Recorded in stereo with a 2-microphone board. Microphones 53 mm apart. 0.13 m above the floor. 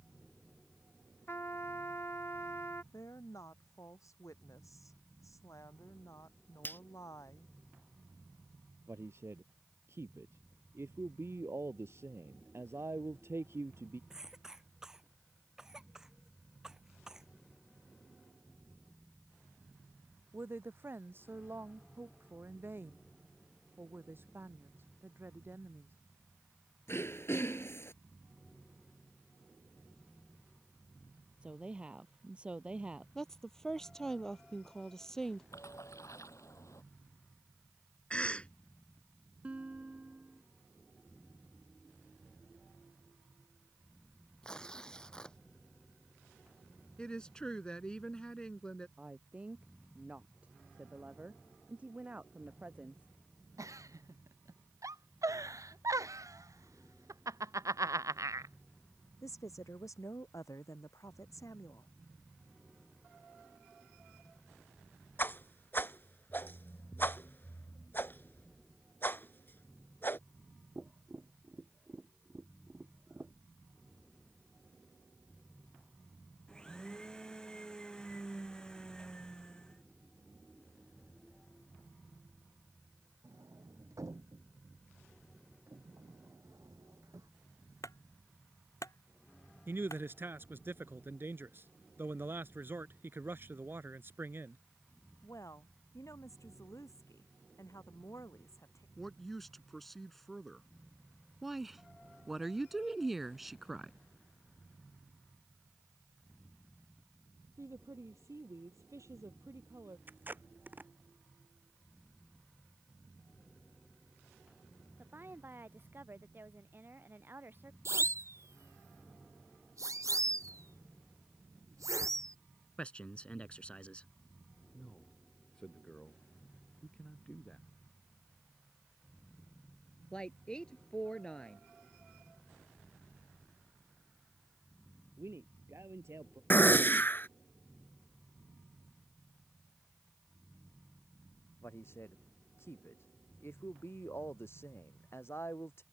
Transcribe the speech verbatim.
Bear not false witness, slander not, nor lie. But he said, keep it. It will be all the same, as I will take you to be... Were they the friends so long hoped for in vain? Or were they Spaniards, the dreaded enemy? So they have, and so they have. That's the first time I've been called a saint. It is true that even had England... I think not, said the lover, and he went out from the presence. This visitor was no other than the prophet Samuel. He knew that his task was difficult and dangerous, though in the last resort he could rush to the water and spring in. Well, you know Mister Zaluski, and how the Morleys have taken... What use to proceed further? Why, what are you doing here? She cried. See the pretty seaweeds, fishes of pretty color. But by and by I discovered that there was an inner and an outer circle. Questions and exercises. No, said the girl. We cannot do that. Flight eight four nine. Winnie, go and tell... But he said, keep it. It will be all the same, as I will... T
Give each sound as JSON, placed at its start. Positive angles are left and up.
{"t": 1.3, "sound": "a trumpet", "side_deg": 45}
{"t": 2.9, "sound": "a woman speaking", "side_deg": 75}
{"t": 6.6, "sound": "a finger snap", "side_deg": 40}
{"t": 8.9, "sound": "a man speaking", "side_deg": -55}
{"t": 14.1, "sound": "a cough", "side_deg": -10}
{"t": 20.3, "sound": "a woman speaking", "side_deg": -45}
{"t": 26.9, "sound": "throat clearing", "side_deg": 50}
{"t": 31.4, "sound": "a woman speaking", "side_deg": -20}
{"t": 33.1, "sound": "a woman speaking", "side_deg": 10}
{"t": 35.5, "sound": "a splash", "side_deg": 70}
{"t": 38.1, "sound": "a cough", "side_deg": 20}
{"t": 39.4, "sound": "a guitar", "side_deg": -25}
{"t": 44.4, "sound": "tearing paper", "side_deg": 15}
{"t": 47.0, "sound": "a woman speaking", "side_deg": 15}
{"t": 49.0, "sound": "a woman speaking", "side_deg": -25}
{"t": 53.6, "sound": "a giggle", "side_deg": -85}
{"t": 59.2, "sound": "a woman speaking", "side_deg": 80}
{"t": 65.2, "sound": "a whoosh", "side_deg": 40}
{"t": 70.8, "sound": "tapping", "side_deg": -30}
{"t": 76.5, "sound": "a blender", "side_deg": 15}
{"t": 83.2, "sound": "a sliding door", "side_deg": -75}
{"t": 87.8, "sound": "a clunk", "side_deg": 80}
{"t": 89.7, "sound": "a man speaking", "side_deg": -45}
{"t": 95.2, "sound": "a woman speaking", "side_deg": 75}
{"t": 99.0, "sound": "a woman speaking", "side_deg": 5}
{"t": 101.4, "sound": "a woman speaking", "side_deg": -5}
{"t": 107.6, "sound": "a woman speaking", "side_deg": -65}
{"t": 110.1, "sound": "tape being pulled", "side_deg": -35}
{"t": 115.0, "sound": "a woman speaking", "side_deg": -40}
{"t": 117.8, "sound": "a siren", "side_deg": -55}
{"t": 122.8, "sound": "a man speaking", "side_deg": 20}
{"t": 124.7, "sound": "a man speaking", "side_deg": 15}
{"t": 130.1, "sound": "a woman speaking", "side_deg": 15}
{"t": 135.2, "sound": "a man speaking", "side_deg": -55}
{"t": 136.5, "sound": "a gunshot", "side_deg": 40}
{"t": 141.6, "sound": "a man speaking", "side_deg": 50}